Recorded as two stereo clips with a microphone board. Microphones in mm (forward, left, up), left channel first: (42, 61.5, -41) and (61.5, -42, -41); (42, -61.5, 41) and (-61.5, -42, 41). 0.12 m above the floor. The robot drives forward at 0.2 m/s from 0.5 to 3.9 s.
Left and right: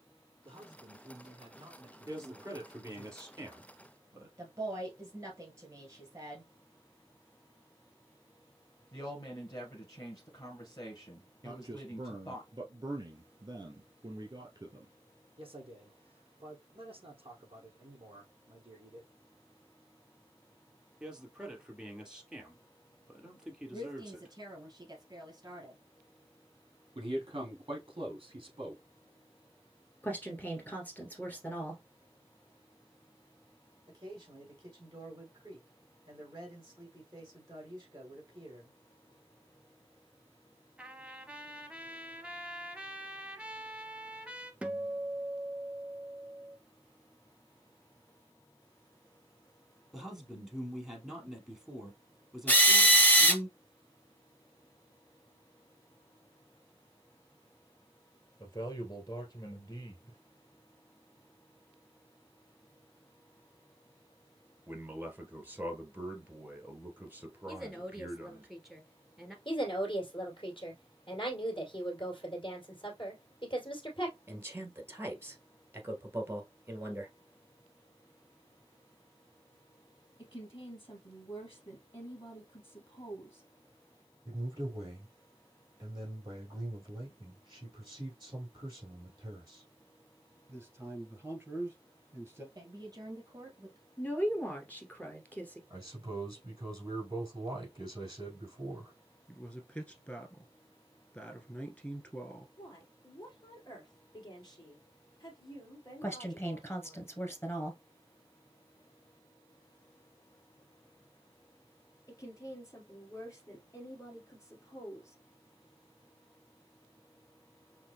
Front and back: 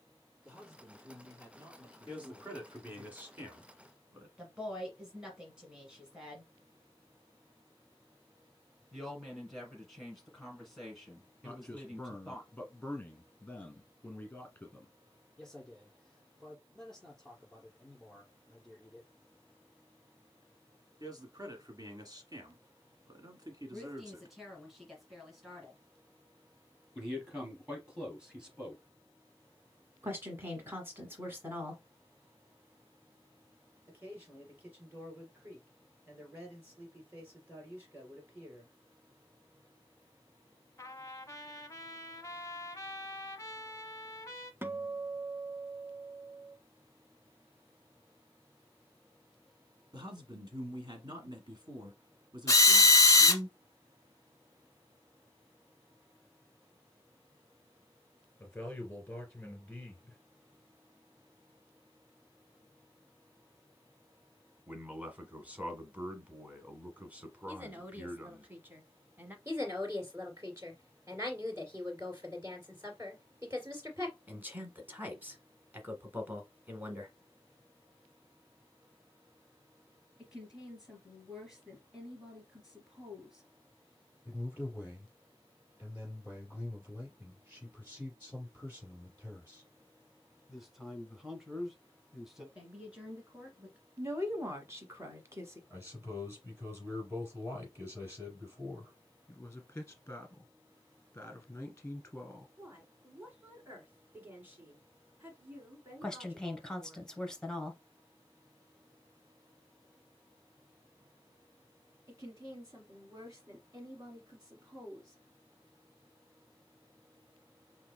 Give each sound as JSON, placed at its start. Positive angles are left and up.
{"t": 0.5, "sound": "a man speaking", "azimuth_deg": -110, "distance_m": 3.5}
{"t": 2.1, "sound": "a man speaking", "azimuth_deg": -120, "distance_m": 2.0}
{"t": 4.4, "sound": "a woman speaking", "azimuth_deg": -115, "distance_m": 1.5}
{"t": 8.9, "sound": "a woman speaking", "azimuth_deg": 75, "distance_m": 1.3}
{"t": 11.4, "sound": "a man speaking", "azimuth_deg": -80, "distance_m": 1.4}
{"t": 15.4, "sound": "a man speaking", "azimuth_deg": -100, "distance_m": 4.0}
{"t": 21.0, "sound": "a man speaking", "azimuth_deg": -155, "distance_m": 1.5}
{"t": 23.7, "sound": "a woman speaking", "azimuth_deg": -105, "distance_m": 2.0}
{"t": 26.9, "sound": "a man speaking", "azimuth_deg": -110, "distance_m": 3.0}
{"t": 30.0, "sound": "a woman speaking", "azimuth_deg": 145, "distance_m": 1.5}
{"t": 33.9, "sound": "a man speaking", "azimuth_deg": -120, "distance_m": 3.0}
{"t": 40.8, "sound": "a trumpet", "azimuth_deg": -10, "distance_m": 0.7}
{"t": 44.6, "sound": "a guitar", "azimuth_deg": -140, "distance_m": 0.5}
{"t": 49.9, "sound": "a man speaking", "azimuth_deg": -160, "distance_m": 2.0}
{"t": 52.5, "sound": "a drill", "azimuth_deg": 30, "distance_m": 0.6}
{"t": 58.4, "sound": "a man speaking", "azimuth_deg": 65, "distance_m": 2.0}
{"t": 64.7, "sound": "a man speaking", "azimuth_deg": -130, "distance_m": 1.2}
{"t": 67.5, "sound": "a woman speaking", "azimuth_deg": -165, "distance_m": 1.1}
{"t": 69.5, "sound": "a woman speaking", "azimuth_deg": 110, "distance_m": 2.0}
{"t": 74.3, "sound": "a man speaking", "azimuth_deg": -130, "distance_m": 1.3}
{"t": 80.2, "sound": "a woman speaking", "azimuth_deg": 85, "distance_m": 2.0}
{"t": 84.2, "sound": "a man speaking", "azimuth_deg": -120, "distance_m": 4.0}
{"t": 90.5, "sound": "a man speaking", "azimuth_deg": -110, "distance_m": 1.5}
{"t": 92.5, "sound": "a woman speaking", "azimuth_deg": -115, "distance_m": 1.8}
{"t": 94.0, "sound": "a woman speaking", "azimuth_deg": 155, "distance_m": 1.3}
{"t": 95.7, "sound": "a man speaking", "azimuth_deg": -125, "distance_m": 4.5}
{"t": 99.3, "sound": "a man speaking", "azimuth_deg": 40, "distance_m": 1.4}
{"t": 102.6, "sound": "a woman speaking", "azimuth_deg": 105, "distance_m": 2.0}
{"t": 106.0, "sound": "a woman speaking", "azimuth_deg": 65, "distance_m": 1.1}
{"t": 112.1, "sound": "a woman speaking", "azimuth_deg": 140, "distance_m": 1.6}